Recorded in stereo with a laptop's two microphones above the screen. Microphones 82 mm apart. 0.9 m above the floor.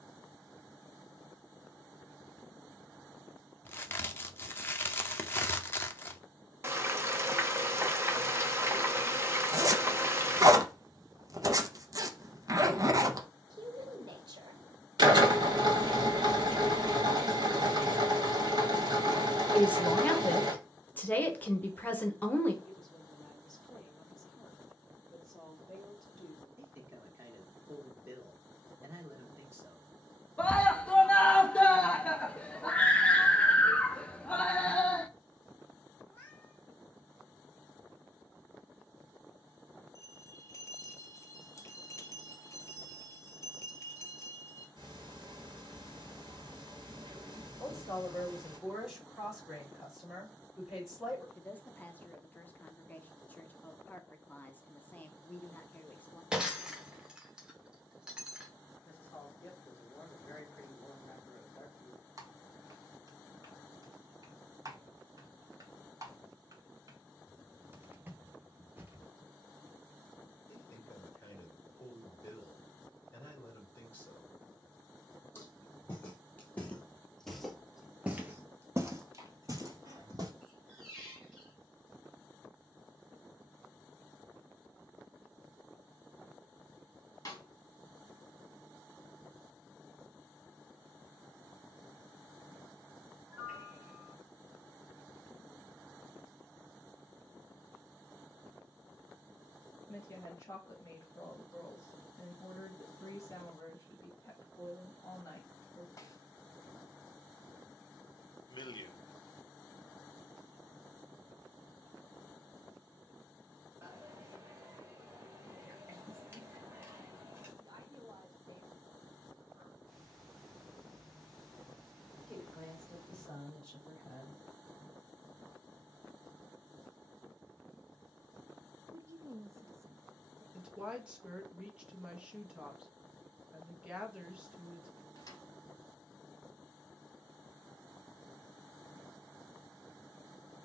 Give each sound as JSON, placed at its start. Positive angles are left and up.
{"t": 3.6, "sound": "a crack", "side_deg": 25, "distance_m": 0.5}
{"t": 6.6, "sound": "frying", "side_deg": -30, "distance_m": 0.6}
{"t": 9.5, "sound": "a zipper", "side_deg": -45, "distance_m": 0.6}
{"t": 13.5, "sound": "a woman speaking", "side_deg": -60, "distance_m": 1.6}
{"t": 15.0, "sound": "a drill", "side_deg": -60, "distance_m": 1.4}
{"t": 19.5, "sound": "a woman speaking", "side_deg": 20, "distance_m": 0.9}
{"t": 22.6, "sound": "a woman speaking", "side_deg": 0, "distance_m": 2.0}
{"t": 26.6, "sound": "a man speaking", "side_deg": -30, "distance_m": 1.3}
{"t": 30.4, "sound": "a scream", "side_deg": 15, "distance_m": 0.6}
{"t": 36.0, "sound": "a cat meowing", "side_deg": 25, "distance_m": 1.8}
{"t": 40.0, "sound": "a bell", "side_deg": 35, "distance_m": 0.8}
{"t": 44.8, "sound": "ticking", "side_deg": -65, "distance_m": 1.4}
{"t": 47.6, "sound": "a woman speaking", "side_deg": 0, "distance_m": 2.0}
{"t": 51.4, "sound": "a woman speaking", "side_deg": 20, "distance_m": 0.6}
{"t": 56.3, "sound": "breaking glass", "side_deg": -10, "distance_m": 0.7}
{"t": 58.9, "sound": "a man speaking", "side_deg": 25, "distance_m": 1.4}
{"t": 62.2, "sound": "typing on a keyboard", "side_deg": -45, "distance_m": 1.2}
{"t": 67.3, "sound": "a cupboard door", "side_deg": -25, "distance_m": 0.6}
{"t": 70.5, "sound": "a man speaking", "side_deg": 25, "distance_m": 1.9}
{"t": 75.3, "sound": "footsteps", "side_deg": 30, "distance_m": 1.7}
{"t": 80.4, "sound": "a squeak", "side_deg": 0, "distance_m": 2.0}
{"t": 87.2, "sound": "a snare drum", "side_deg": 45, "distance_m": 1.7}
{"t": 93.3, "sound": "a piano", "side_deg": -15, "distance_m": 0.9}
{"t": 99.9, "sound": "a woman speaking", "side_deg": 35, "distance_m": 1.8}
{"t": 106.0, "sound": "a snare drum", "side_deg": 40, "distance_m": 0.8}
{"t": 108.5, "sound": "a man speaking", "side_deg": 65, "distance_m": 0.6}
{"t": 113.8, "sound": "a dropped coin", "side_deg": -30, "distance_m": 1.0}
{"t": 117.6, "sound": "a woman speaking", "side_deg": -50, "distance_m": 1.4}
{"t": 119.9, "sound": "ticking", "side_deg": -5, "distance_m": 1.3}
{"t": 122.3, "sound": "a woman speaking", "side_deg": 5, "distance_m": 2.0}
{"t": 128.9, "sound": "a woman speaking", "side_deg": -35, "distance_m": 0.6}
{"t": 130.5, "sound": "a woman speaking", "side_deg": -15, "distance_m": 0.8}
{"t": 135.2, "sound": "a thud", "side_deg": 45, "distance_m": 1.3}